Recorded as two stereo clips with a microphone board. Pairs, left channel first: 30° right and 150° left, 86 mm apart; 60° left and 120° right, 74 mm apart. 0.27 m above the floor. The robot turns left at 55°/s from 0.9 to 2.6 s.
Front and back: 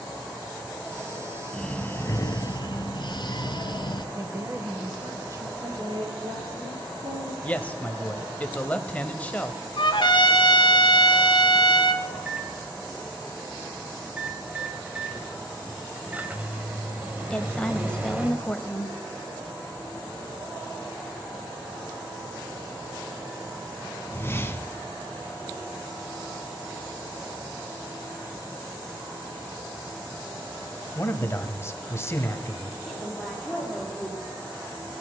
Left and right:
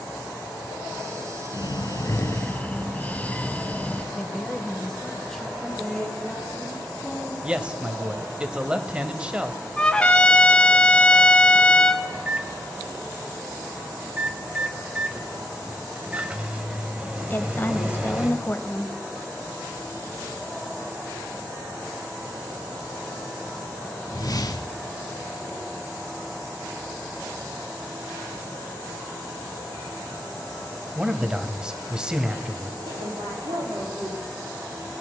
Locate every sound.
1.5 s breathing: 50° left, 0.5 m; by 4.0 s 5° right, 0.5 m
4.2 s a woman speaking: 140° left, 1.2 m
5.6 s a woman speaking: 145° left, 7.5 m
7.4 s a man speaking: 70° right, 0.9 m
9.8 s a trumpet: 15° right, 1.0 m
12.1 s a microwave: 170° right, 1.2 m
17.3 s a woman speaking: 35° left, 1.1 m
24.1 s a whoosh: 30° left, 0.7 m
30.9 s a man speaking: 50° right, 1.0 m
32.9 s a woman speaking: 120° right, 9.5 m